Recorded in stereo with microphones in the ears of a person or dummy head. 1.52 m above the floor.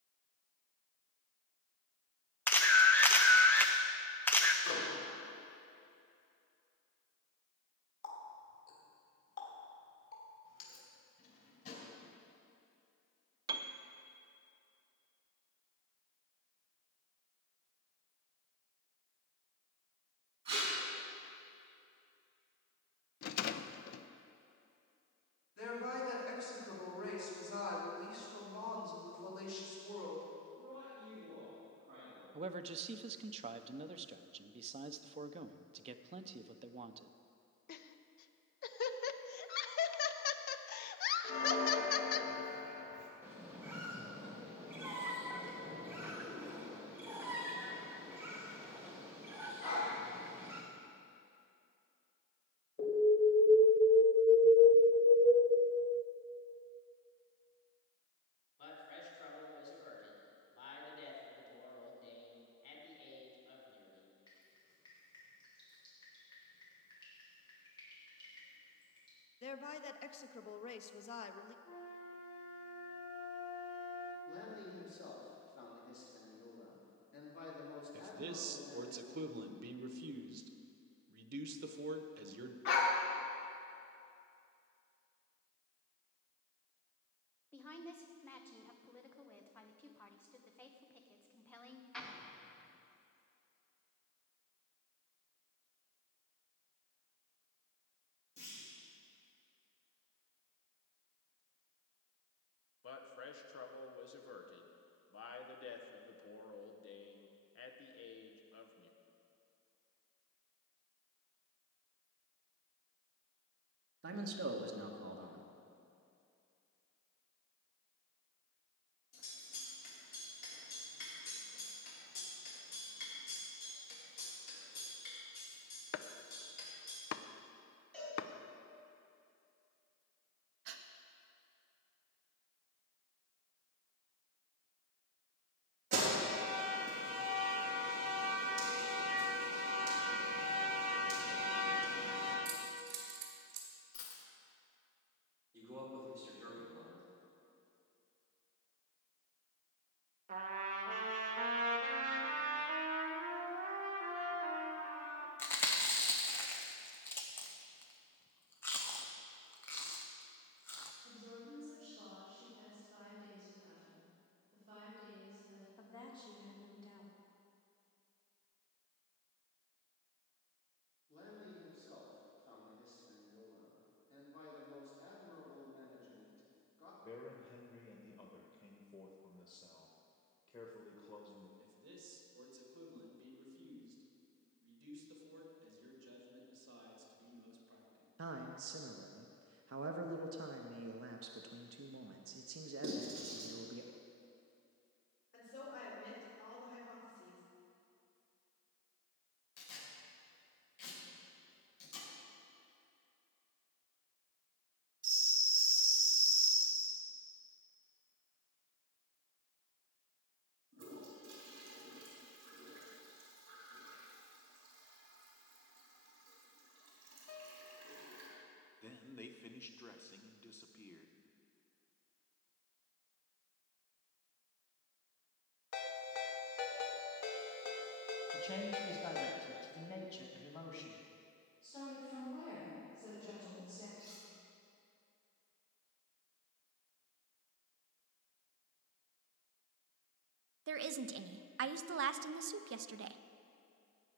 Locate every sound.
2.5 s a camera shutter: 5° left (ahead or behind), 0.7 m
4.6 s a microwave: 80° left, 3.5 m
8.0 s a running tap: 55° left (ahead or behind), 3 m
11.2 s a drawer: 60° left (ahead or behind), 4.5 m
13.5 s a piano: 25° right (ahead or behind), 0.7 m
20.4 s tape being pulled: 35° right (ahead or behind), 5.5 m
23.2 s a rattle: 55° left (ahead or behind), 0.5 m
25.6 s a woman speaking: 60° left (ahead or behind), 3.5 m
30.6 s a man speaking: 45° right (ahead or behind), 4 m
32.3 s a man speaking: 35° right (ahead or behind), 0.6 m
37.7 s laughter: 55° left (ahead or behind), 0.7 m
41.2 s a bell: 60° left (ahead or behind), 3.5 m
43.2 s a squeak: 15° right (ahead or behind), 1.4 m
49.6 s a dog barking: 35° left (ahead or behind), 3 m
52.8 s an alarm: 65° left (ahead or behind), 5 m
58.6 s a man speaking: 55° left (ahead or behind), 4.5 m
64.3 s dripping: 25° left (ahead or behind), 2 m
69.4 s a woman speaking: 40° left (ahead or behind), 0.7 m
71.7 s a flute: 40° left (ahead or behind), 1.3 m
74.3 s a man speaking: 60° left (ahead or behind), 3.5 m
77.9 s a man speaking: 60° right (ahead or behind), 1.0 m
82.7 s a dog barking: 60° left (ahead or behind), 1.8 m
87.5 s a woman speaking: 10° left (ahead or behind), 1.0 m
91.9 s an explosion: 5° left (ahead or behind), 1.2 m
98.4 s a clunk: 35° left (ahead or behind), 4 m
102.8 s a man speaking: 70° left (ahead or behind), 1.3 m
114.0 s a man speaking: 70° right (ahead or behind), 1.4 m
119.1 s scissors: 50° left (ahead or behind), 3.5 m
125.9 s chopping: 65° left (ahead or behind), 0.6 m
127.9 s a cowbell: 5° left (ahead or behind), 4 m
130.7 s breathing: 75° right (ahead or behind), 0.9 m
135.9 s an alarm: 45° right (ahead or behind), 3.5 m
142.4 s keys jangling: 70° right (ahead or behind), 2.5 m
143.9 s a dropped coin: 55° left (ahead or behind), 2.5 m
145.5 s a man speaking: 15° right (ahead or behind), 4 m
150.3 s a trumpet: 45° right (ahead or behind), 1.3 m
155.4 s chewing: 10° left (ahead or behind), 1.0 m
161.0 s a woman speaking: 45° right (ahead or behind), 4 m
165.8 s a woman speaking: 25° left (ahead or behind), 2.0 m
171.1 s a man speaking: 30° left (ahead or behind), 4 m
177.0 s a man speaking: 30° left (ahead or behind), 1.3 m
181.6 s a man speaking: 75° right (ahead or behind), 2.5 m
188.2 s a man speaking: 80° right, 0.7 m
192.8 s writing: 65° right (ahead or behind), 3 m
195.3 s a woman speaking: 70° left (ahead or behind), 4.5 m
199.6 s tearing paper: 70° left (ahead or behind), 5 m
205.0 s a bell: 30° right (ahead or behind), 3.5 m
210.7 s a toilet flushing: 75° right (ahead or behind), 3.5 m
217.3 s a piano: 65° left (ahead or behind), 2.5 m
218.8 s a man speaking: 15° left (ahead or behind), 0.9 m
225.7 s a ringtone: 60° left (ahead or behind), 1.7 m
228.3 s a man speaking: 35° left (ahead or behind), 1.8 m
231.6 s a woman speaking: 30° left (ahead or behind), 4.5 m
234.0 s cutlery clinking: 15° left (ahead or behind), 4 m
240.7 s a woman speaking: 75° right (ahead or behind), 0.5 m